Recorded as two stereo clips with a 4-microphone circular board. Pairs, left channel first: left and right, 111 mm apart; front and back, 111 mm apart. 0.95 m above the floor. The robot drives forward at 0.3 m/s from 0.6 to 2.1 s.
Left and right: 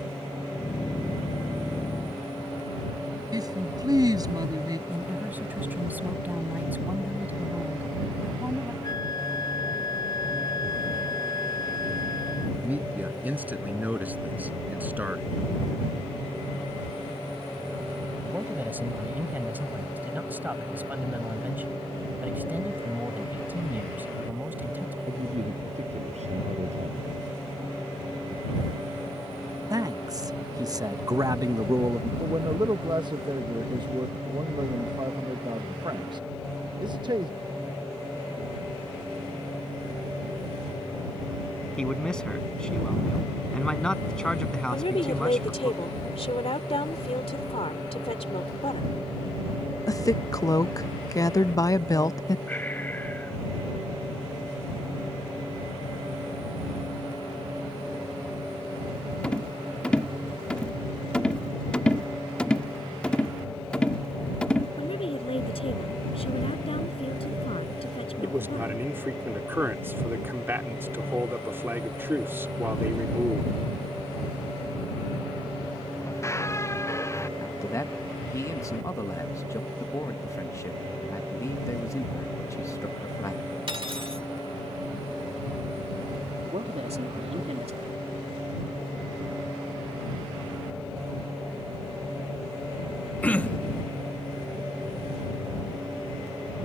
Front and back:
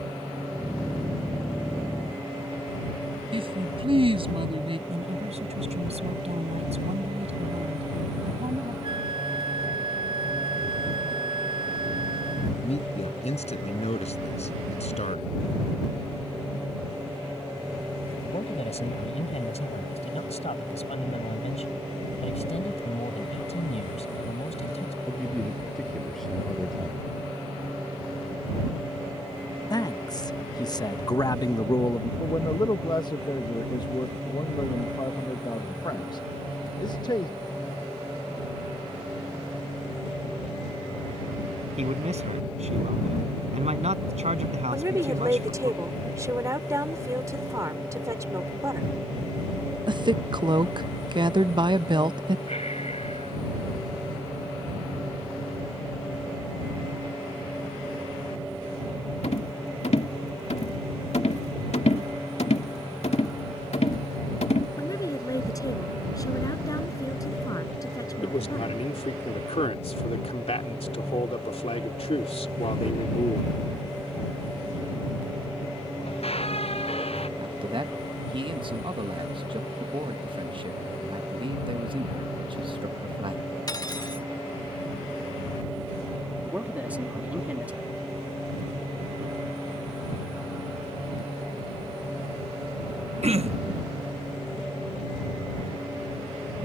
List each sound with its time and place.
3.3 s a woman speaking: 145° right
4.9 s a woman speaking: 165° right
8.8 s a flute: 140° left
12.6 s a man speaking: 15° right
18.2 s a man speaking: 15° right
25.1 s a man speaking: 90° right
29.7 s a man speaking: 45° right
32.2 s a man speaking: 45° right
41.8 s a man speaking: 175° left
44.7 s a woman speaking: 120° left
49.9 s a woman speaking: 140° left
52.5 s breathing: 15° left
59.2 s a rattle: 10° left
64.8 s a woman speaking: 60° left
68.2 s a man speaking: 20° right
76.0 s a squeak: 25° left
77.4 s a man speaking: 150° left
83.7 s cutlery clinking: 55° right
86.4 s a man speaking: 105° right
93.2 s throat clearing: 165° left